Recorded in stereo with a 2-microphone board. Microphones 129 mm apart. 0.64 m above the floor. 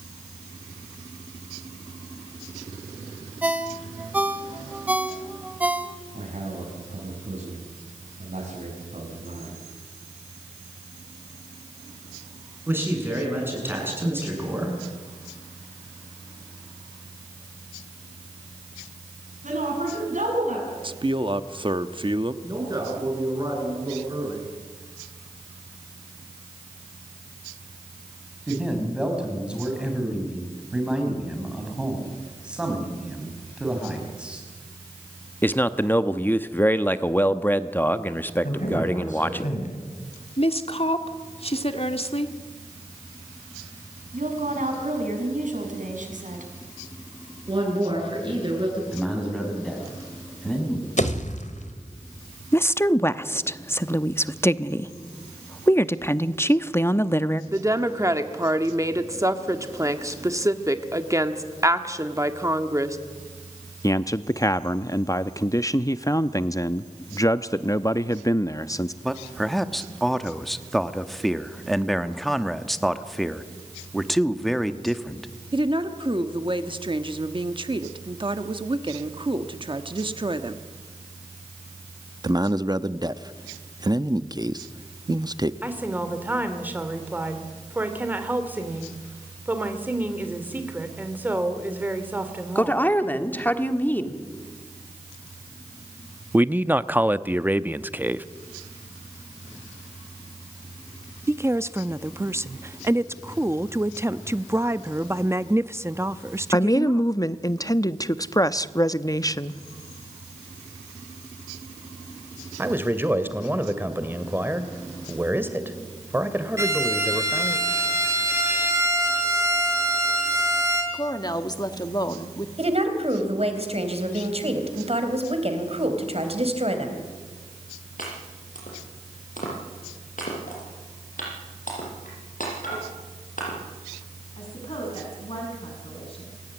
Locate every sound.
3.4 s a ringtone: 10° right (ahead or behind), 1.2 m
6.1 s a man speaking: 75° right (ahead or behind), 6 m
12.7 s a man speaking: 15° right (ahead or behind), 8 m
19.4 s a woman speaking: 75° right (ahead or behind), 6 m
20.8 s a man speaking: 40° right (ahead or behind), 1.0 m
22.4 s a man speaking: 30° right (ahead or behind), 7 m
28.5 s a man speaking: 5° right (ahead or behind), 5.5 m
35.4 s a man speaking: 15° left (ahead or behind), 0.9 m
38.4 s a man speaking: 75° left (ahead or behind), 4 m
40.4 s a woman speaking: 50° left (ahead or behind), 1.6 m
44.1 s a woman speaking: 80° right, 5.5 m
47.5 s a woman speaking: 40° right (ahead or behind), 9.5 m
48.9 s a man speaking: 5° left (ahead or behind), 4.5 m
51.0 s a pop: 70° left (ahead or behind), 3 m
52.5 s a woman speaking: 20° left (ahead or behind), 0.7 m
57.5 s a woman speaking: 25° right (ahead or behind), 1.5 m
63.8 s a man speaking: 25° left (ahead or behind), 0.5 m
69.0 s a man speaking: centre (ahead or behind), 1.0 m
75.5 s a woman speaking: 40° right (ahead or behind), 1.5 m
82.2 s a man speaking: 30° right (ahead or behind), 0.7 m
85.6 s a woman speaking: 15° right (ahead or behind), 2.5 m
92.5 s a woman speaking: 15° left (ahead or behind), 1.6 m
96.3 s a man speaking: 15° right (ahead or behind), 0.6 m
101.3 s a woman speaking: 20° right (ahead or behind), 0.5 m
106.5 s a woman speaking: 30° left (ahead or behind), 0.6 m
112.6 s a man speaking: 15° right (ahead or behind), 2 m
116.6 s a violin: 20° right (ahead or behind), 4 m
120.9 s a woman speaking: 30° left (ahead or behind), 1.5 m
122.6 s a woman speaking: 50° right (ahead or behind), 3.5 m
128.0 s chopping: 85° left, 8 m
134.4 s a woman speaking: 45° left (ahead or behind), 6 m